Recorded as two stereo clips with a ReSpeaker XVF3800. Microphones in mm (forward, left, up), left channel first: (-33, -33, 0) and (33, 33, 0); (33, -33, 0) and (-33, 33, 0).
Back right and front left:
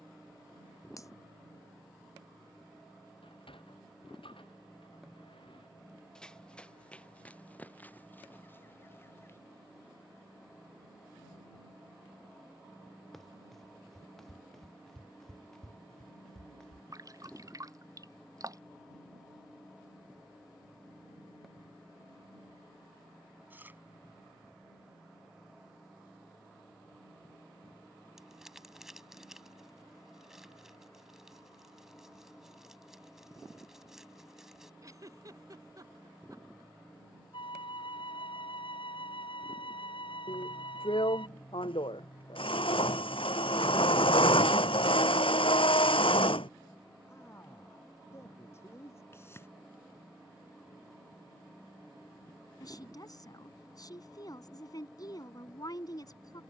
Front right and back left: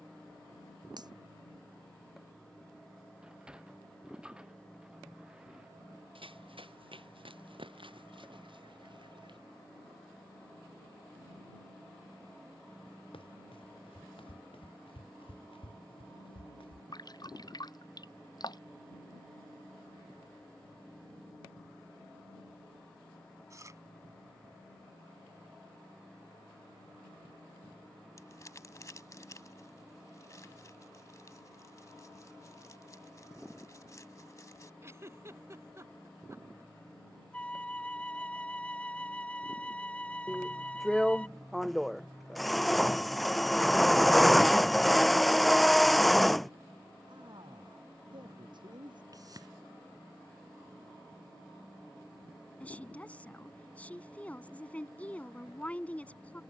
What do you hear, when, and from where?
1.0 s a finger snap: 170° left
3.2 s a sliding door: 145° right
6.2 s running footsteps: 145° left; by 9.4 s 160° left
13.1 s running footsteps: 50° right
16.9 s dripping: 5° right
23.5 s chewing: 105° left
28.2 s crumpling: 35° right
34.8 s a giggle: 85° left
37.3 s a flute: 120° right
40.3 s a drill: 135° right
47.1 s a man speaking: 165° left
49.1 s a whoosh: 170° left
52.6 s a woman speaking: 115° right